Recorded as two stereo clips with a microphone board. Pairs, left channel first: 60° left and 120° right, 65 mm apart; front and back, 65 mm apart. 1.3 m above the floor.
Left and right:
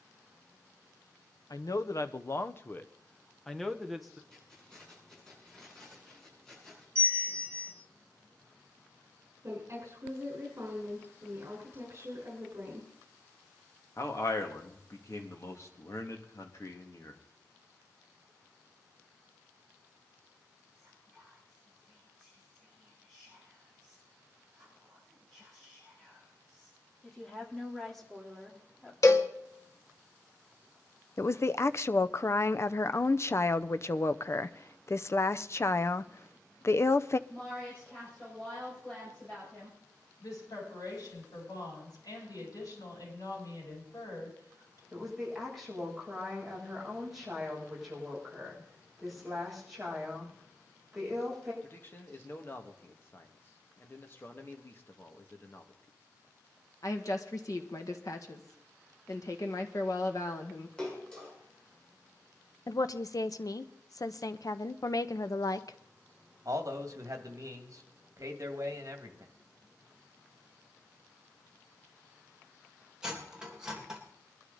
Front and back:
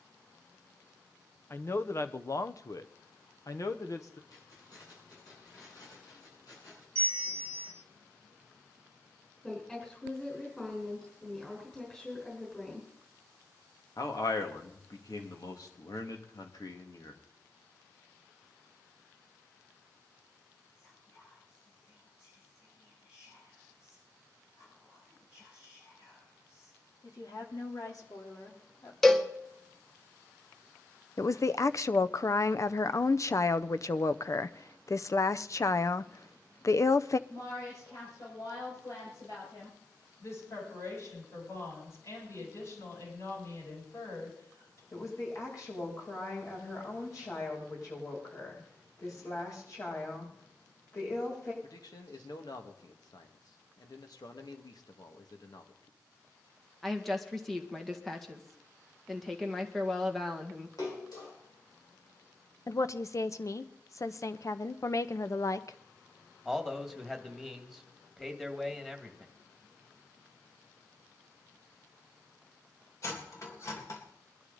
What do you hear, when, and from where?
1.5 s a man speaking: 50° left, 1.0 m; by 4.2 s 35° right, 1.2 m
4.3 s keys jangling: 20° right, 8 m
7.0 s a bell: 65° right, 6.5 m
9.4 s a woman speaking: 75° right, 4.5 m
14.0 s a man speaking: 20° left, 2 m
20.7 s whispering: 25° right, 7 m
27.0 s a woman speaking: 25° right, 3.5 m
29.0 s a cowbell: 85° left, 1.1 m
31.2 s a woman speaking: 25° left, 0.5 m
37.3 s a woman speaking: 10° right, 6 m
40.2 s a woman speaking: 40° left, 9 m
44.9 s a woman speaking: 30° right, 7.5 m
51.6 s a man speaking: 5° left, 1.9 m
56.8 s a woman speaking: 90° left, 1.7 m
60.8 s a splash: 20° right, 5 m
62.7 s a woman speaking: 35° left, 0.8 m
66.5 s a man speaking: 90° right, 2 m
73.0 s cutlery clinking: 40° right, 3 m